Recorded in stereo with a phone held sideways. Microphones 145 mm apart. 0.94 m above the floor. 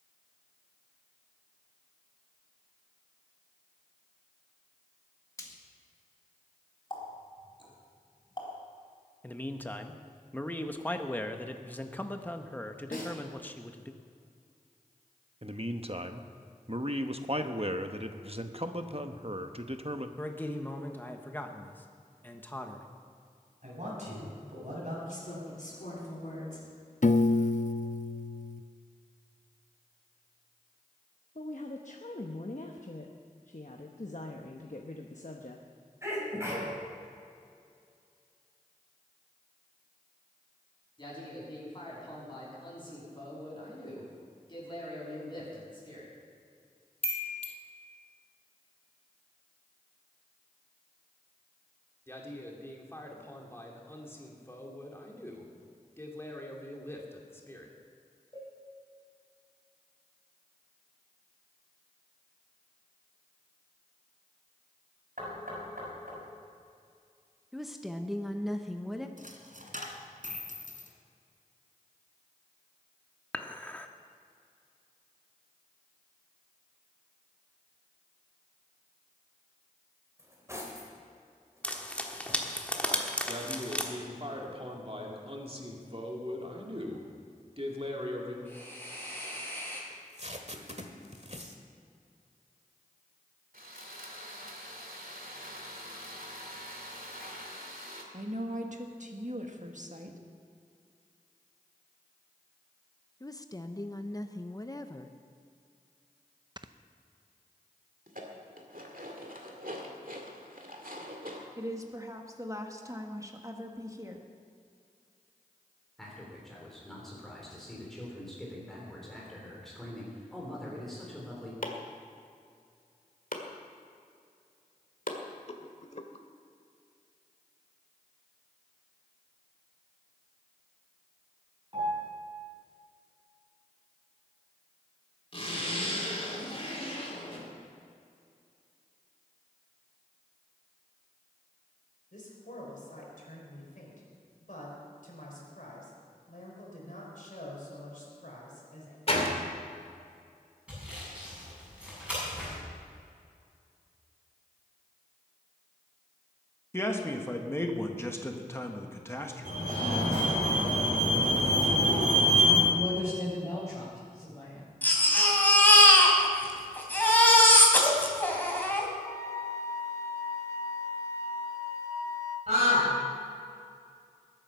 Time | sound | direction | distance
5.4 | frying | 20° left (ahead or behind) | 1.6 m
6.9 | a running tap | 35° left (ahead or behind) | 4 m
9.2 | a man speaking | 10° left (ahead or behind) | 1.0 m
12.9 | a snare drum | 85° left | 3.5 m
15.4 | a man speaking | 45° right (ahead or behind) | 0.9 m
20.2 | a man speaking | 10° left (ahead or behind) | 1.2 m
23.6 | a man speaking | 55° right (ahead or behind) | 6.5 m
25.1 | a woman speaking | 55° left (ahead or behind) | 7 m
27.0 | a piano | 60° left (ahead or behind) | 0.5 m
31.4 | a woman speaking | 55° left (ahead or behind) | 0.9 m
36.0 | a sneeze | 20° right (ahead or behind) | 6 m
41.0 | a man speaking | 35° left (ahead or behind) | 7 m
47.0 | a chime | 45° left (ahead or behind) | 1.3 m
52.1 | a man speaking | 15° left (ahead or behind) | 2.5 m
58.3 | a cowbell | 35° left (ahead or behind) | 6.5 m
65.2 | knocking | 75° right (ahead or behind) | 6 m
67.5 | a woman speaking | centre (ahead or behind) | 0.8 m
69.2 | a dropped coin | 65° right (ahead or behind) | 1.9 m
73.3 | dishes clattering | 10° left (ahead or behind) | 0.9 m
80.2 | cutlery clinking | 20° right (ahead or behind) | 3 m
81.6 | frying | 10° left (ahead or behind) | 1.4 m
83.3 | a man speaking | 40° right (ahead or behind) | 2.5 m
88.5 | a hiss | 15° left (ahead or behind) | 6.5 m
89.9 | tape being pulled | 50° right (ahead or behind) | 1.4 m
93.5 | sawing | 85° right | 2.0 m
98.1 | a woman speaking | 55° right (ahead or behind) | 1.6 m
103.2 | a woman speaking | 25° left (ahead or behind) | 0.7 m
106.6 | snoring | 30° right (ahead or behind) | 0.5 m
108.1 | dishes clattering | 75° right (ahead or behind) | 2.0 m
111.6 | a woman speaking | 20° right (ahead or behind) | 1.5 m
116.0 | a man speaking | 5° left (ahead or behind) | 3.5 m
121.6 | chopping | 70° left (ahead or behind) | 1.8 m
125.5 | a rattle | 50° left (ahead or behind) | 1.0 m
131.7 | a piano | 35° right (ahead or behind) | 6 m
135.3 | a zipper | 40° left (ahead or behind) | 3.5 m
142.1 | a man speaking | 65° left (ahead or behind) | 4.5 m
149.1 | a door slam | 45° left (ahead or behind) | 2.5 m
150.7 | sawing | 10° right (ahead or behind) | 7 m
156.7 | a man speaking | 15° left (ahead or behind) | 1.5 m
159.4 | a fire alarm | 65° right (ahead or behind) | 5 m
162.7 | a man speaking | 20° left (ahead or behind) | 4 m
164.8 | a baby crying | 15° left (ahead or behind) | 2.5 m
169.0 | a flute | 85° right | 2 m
172.5 | a scream | 50° right (ahead or behind) | 5.5 m